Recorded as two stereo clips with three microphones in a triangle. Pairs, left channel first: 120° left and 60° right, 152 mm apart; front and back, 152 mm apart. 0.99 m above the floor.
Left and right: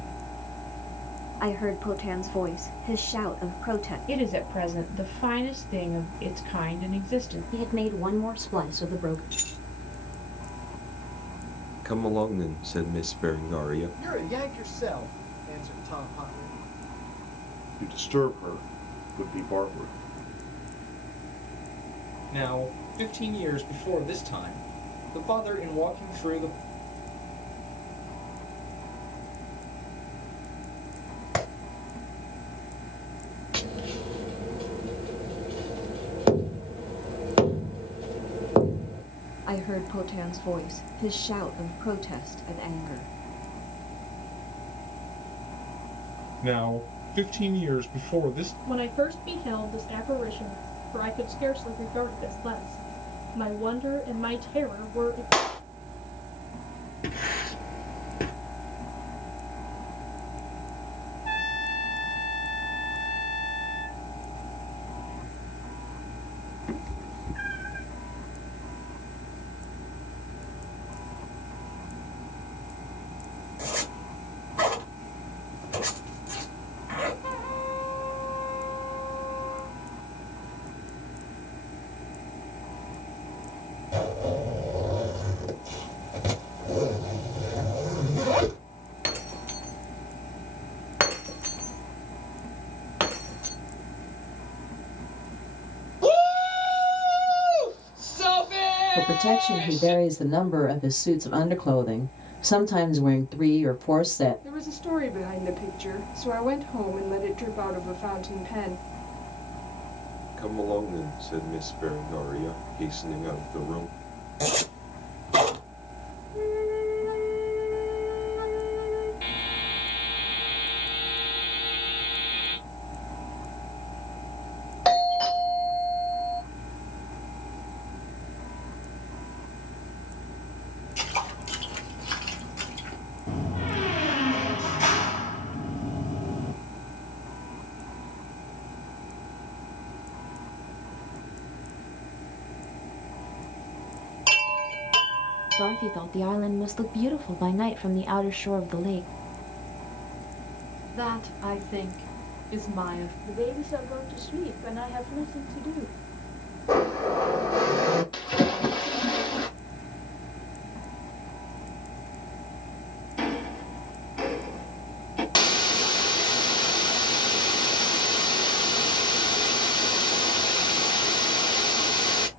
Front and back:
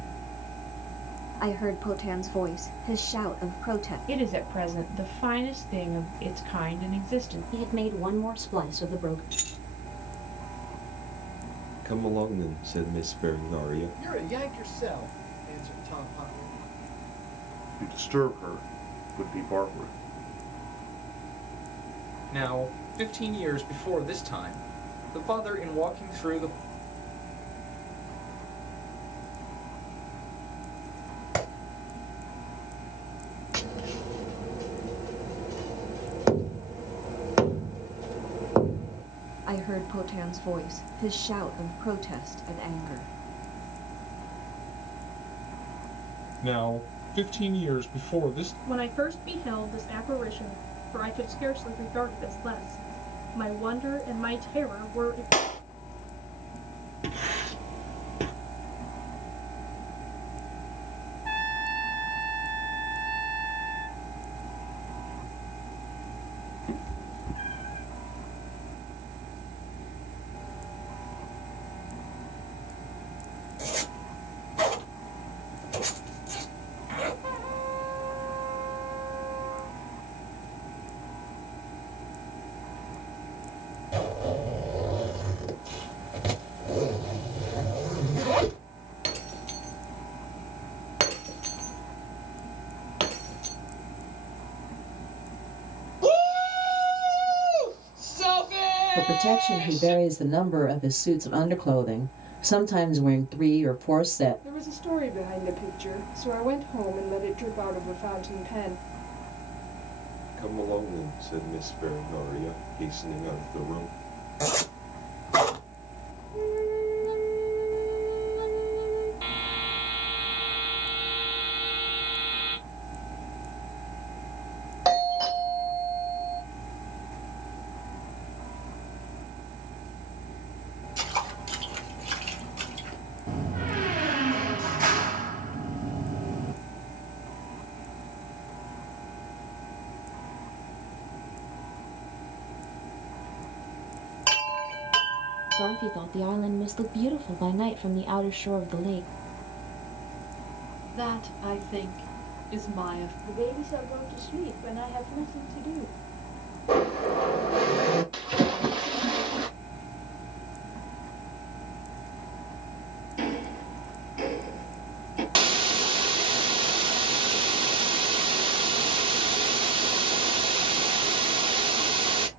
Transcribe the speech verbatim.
I heard Potan's voice, his shout of protest. It is at present the finest thing of its kind in existence. He had made one more splice of the broken. Come along then, said Miss Berengaria. You're a Yank yourself, answered Tom hotly. To disturb her would be barbaric. Now, fifteen years before this time, the father, in walking through the... I heard Potan's voice, his shout of protest and anger. Now, fifteen years before this... When I first beheld this apparition, for I could scarcely regard it as less, my wonder and my terror were... For protection, he varies the number of his suits of underclothing, sometimes wearing three or four sets. There was a story behind the picture, so I went home and let it drip out of a fountain pen. Come along then, said Miss Berengaria, hastening out of the room. Dorothy thought the island must look beautiful by night from the outer shore of the lake. That, I think, is my... The baby shall go to sleep, and I have nothing to do.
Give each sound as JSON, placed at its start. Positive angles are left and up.
{"t": 1.4, "sound": "a woman speaking", "azimuth_deg": 55, "distance_m": 0.7}
{"t": 4.1, "sound": "a woman speaking", "azimuth_deg": 145, "distance_m": 1.2}
{"t": 7.5, "sound": "a woman speaking", "azimuth_deg": -135, "distance_m": 1.3}
{"t": 9.3, "sound": "keys jangling", "azimuth_deg": 95, "distance_m": 1.5}
{"t": 11.8, "sound": "a man speaking", "azimuth_deg": -150, "distance_m": 0.6}
{"t": 14.0, "sound": "a man speaking", "azimuth_deg": -170, "distance_m": 1.2}
{"t": 17.8, "sound": "a man speaking", "azimuth_deg": 110, "distance_m": 1.0}
{"t": 22.3, "sound": "a man speaking", "azimuth_deg": 95, "distance_m": 1.3}
{"t": 31.4, "sound": "a clap", "azimuth_deg": -155, "distance_m": 2.0}
{"t": 33.5, "sound": "tapping", "azimuth_deg": -110, "distance_m": 0.8}
{"t": 39.5, "sound": "a woman speaking", "azimuth_deg": 145, "distance_m": 0.7}
{"t": 46.4, "sound": "a man speaking", "azimuth_deg": -45, "distance_m": 0.5}
{"t": 48.7, "sound": "a woman speaking", "azimuth_deg": -110, "distance_m": 1.9}
{"t": 55.3, "sound": "a clap", "azimuth_deg": 35, "distance_m": 0.5}
{"t": 57.0, "sound": "writing", "azimuth_deg": 140, "distance_m": 0.9}
{"t": 61.2, "sound": "a trumpet", "azimuth_deg": 80, "distance_m": 0.7}
{"t": 66.7, "sound": "a cat meowing", "azimuth_deg": 30, "distance_m": 0.5}
{"t": 73.6, "sound": "a zipper", "azimuth_deg": -135, "distance_m": 2.0}
{"t": 77.2, "sound": "a trumpet", "azimuth_deg": 140, "distance_m": 0.9}
{"t": 83.9, "sound": "a zipper", "azimuth_deg": -125, "distance_m": 2.0}
{"t": 89.0, "sound": "breaking glass", "azimuth_deg": -135, "distance_m": 0.8}
{"t": 96.0, "sound": "a shout", "azimuth_deg": -155, "distance_m": 1.7}
{"t": 99.0, "sound": "a woman speaking", "azimuth_deg": -175, "distance_m": 1.4}
{"t": 104.4, "sound": "a woman speaking", "azimuth_deg": -145, "distance_m": 1.5}
{"t": 110.4, "sound": "a man speaking", "azimuth_deg": -155, "distance_m": 1.5}
{"t": 114.4, "sound": "a zipper", "azimuth_deg": -60, "distance_m": 0.7}
{"t": 116.3, "sound": "a flute", "azimuth_deg": -130, "distance_m": 0.9}
{"t": 119.2, "sound": "a buzzer", "azimuth_deg": 115, "distance_m": 1.1}
{"t": 124.8, "sound": "a doorbell", "azimuth_deg": -165, "distance_m": 1.0}
{"t": 131.0, "sound": "footsteps", "azimuth_deg": 125, "distance_m": 1.4}
{"t": 133.3, "sound": "a door slam", "azimuth_deg": 160, "distance_m": 0.8}
{"t": 144.3, "sound": "a chime", "azimuth_deg": -70, "distance_m": 0.9}
{"t": 145.6, "sound": "a woman speaking", "azimuth_deg": -160, "distance_m": 0.8}
{"t": 150.9, "sound": "a woman speaking", "azimuth_deg": -135, "distance_m": 1.4}
{"t": 153.2, "sound": "a woman speaking", "azimuth_deg": -145, "distance_m": 1.8}
{"t": 156.7, "sound": "a blender", "azimuth_deg": 50, "distance_m": 1.1}
{"t": 158.1, "sound": "a splash", "azimuth_deg": 150, "distance_m": 0.9}
{"t": 163.2, "sound": "ticking", "azimuth_deg": -155, "distance_m": 0.9}
{"t": 165.3, "sound": "a hiss", "azimuth_deg": 155, "distance_m": 0.6}